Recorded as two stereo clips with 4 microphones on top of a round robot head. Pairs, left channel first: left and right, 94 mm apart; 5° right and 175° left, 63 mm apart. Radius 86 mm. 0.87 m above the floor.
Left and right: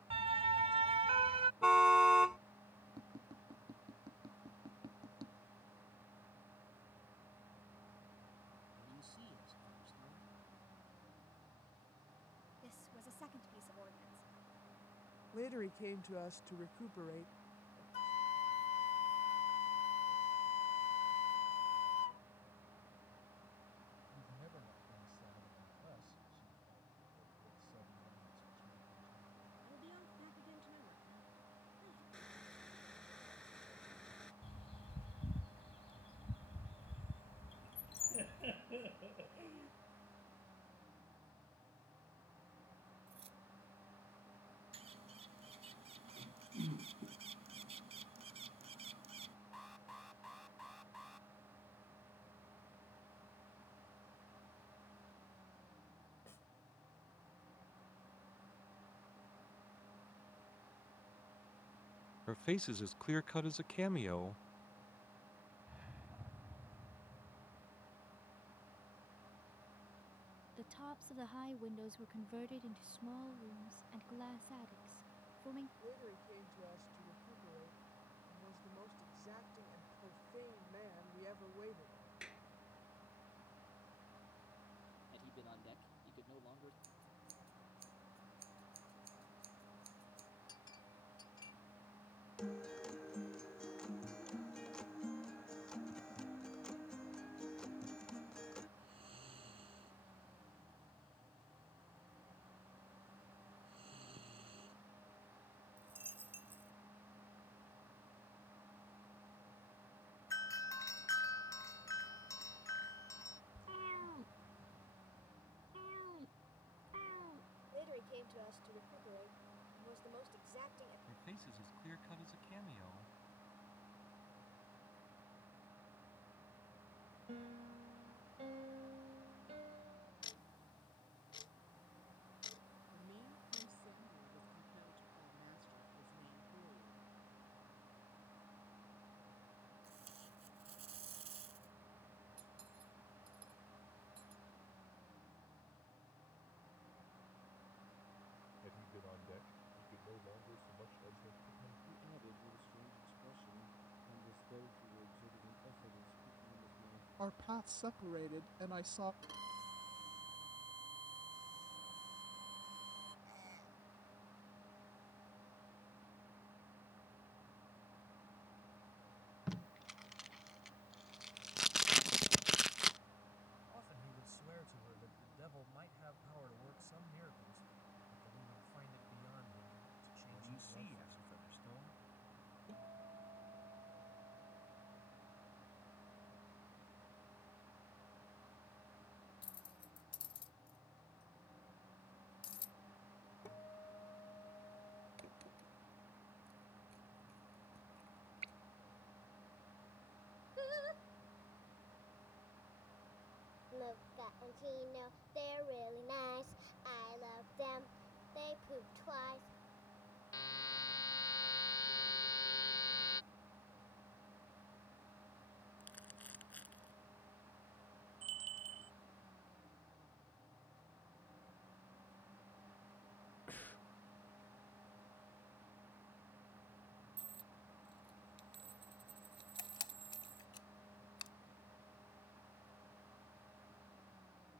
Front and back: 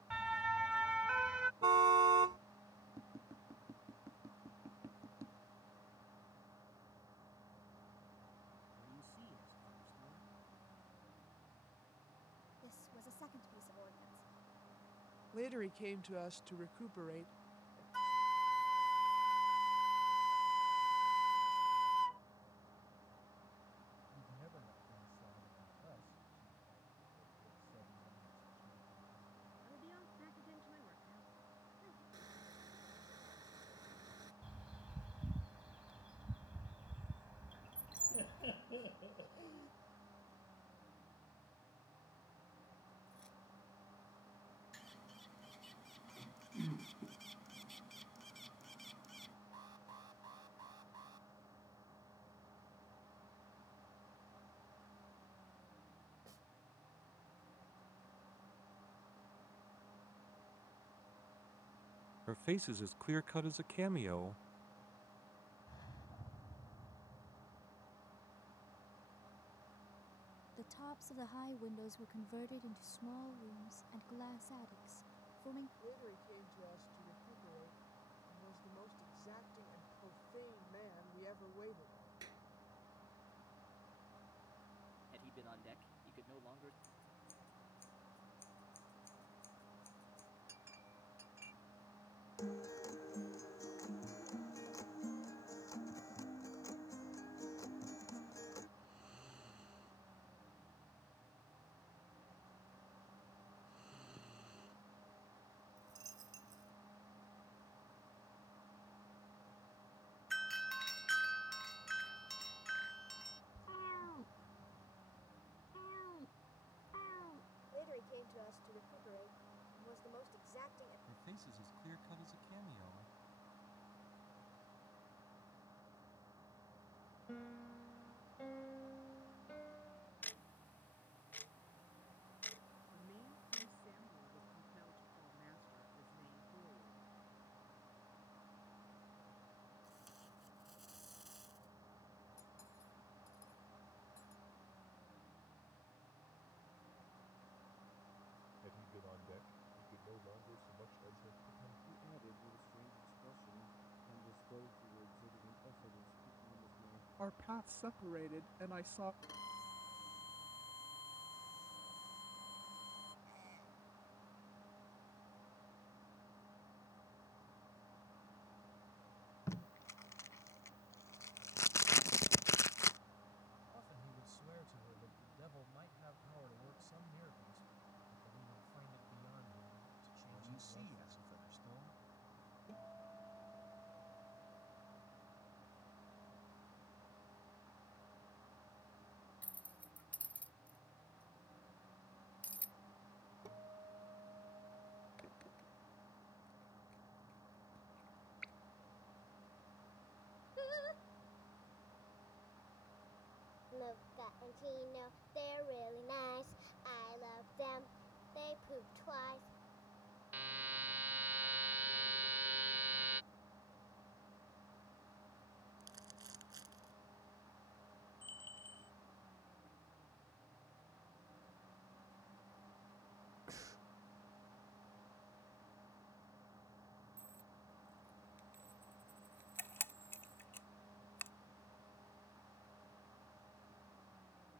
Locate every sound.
0.1 s a siren: 105° right; by 1.5 s 110° right
1.6 s a car horn: 170° right
3.0 s tapping: 135° right
8.8 s a man speaking: 125° right
12.6 s a woman speaking: straight ahead
15.3 s a woman speaking: 75° left
17.9 s a flute: 80° left
24.1 s a man speaking: 125° right
29.6 s a woman speaking: 115° right
32.1 s crushing: 170° left
34.4 s a bird: 105° left
38.1 s laughter: 20° right
43.1 s keys jangling: 85° right
44.7 s a bird: 90° right
49.5 s an alarm: straight behind
56.3 s a snare drum: 155° left
62.3 s a man speaking: 160° left
65.7 s a whoosh: 10° right
70.6 s a woman speaking: 15° right
75.8 s a woman speaking: 35° right
82.2 s a clap: 170° right
85.1 s a man speaking: 115° left
86.8 s scissors: 65° right
90.5 s a clink: 130° left
92.4 s a guitar: 10° left
98.8 s snoring: 105° right
105.8 s a dropped coin: 160° right
110.3 s a doorbell: 80° left
113.5 s a cat meowing: 50° right
117.7 s a woman speaking: 50° right
121.1 s a man speaking: 165° left
127.3 s a piano: 80° right
130.2 s ticking: 55° left
132.9 s a woman speaking: 120° right
139.8 s tape being pulled: 100° right
142.4 s cutlery clinking: 55° right
148.6 s a man speaking: 150° left
151.9 s a man speaking: 55° right
157.2 s a woman speaking: 125° right
159.2 s a violin: 40° right
163.2 s a squeak: 140° right
169.5 s tape being pulled: 5° right
173.7 s a man speaking: 150° right
180.3 s a man speaking: 155° left
182.7 s a guitar: 95° right
189.4 s keys jangling: 60° left
193.4 s a guitar: 150° left
195.2 s a crack: 85° right
200.6 s singing: 35° right
203.7 s singing: 35° right
210.3 s a buzzer: 125° left
215.8 s crumpling: 160° left
218.2 s a bell: 70° right
223.5 s breathing: 160° left
227.2 s a dropped coin: 120° right
229.6 s a camera shutter: 45° left